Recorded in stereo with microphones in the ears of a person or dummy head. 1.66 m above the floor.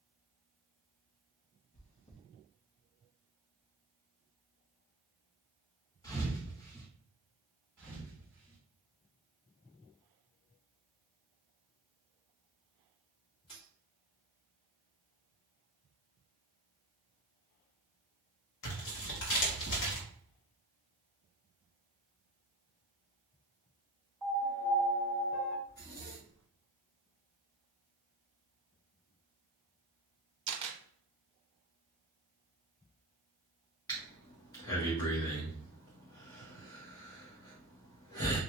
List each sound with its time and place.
1.7 s chewing: 40° left (ahead or behind), 0.8 m
6.0 s a thud: 15° left (ahead or behind), 1.8 m
7.8 s a thud: 10° right (ahead or behind), 1.1 m
13.5 s a dropped coin: 30° left (ahead or behind), 1.3 m
18.6 s tearing paper: 55° left (ahead or behind), 0.9 m
24.2 s a piano: 15° right (ahead or behind), 1.2 m
25.7 s a zipper: 10° left (ahead or behind), 2.0 m
30.5 s a camera shutter: 35° right (ahead or behind), 0.8 m
33.9 s breathing: 15° left (ahead or behind), 1.1 m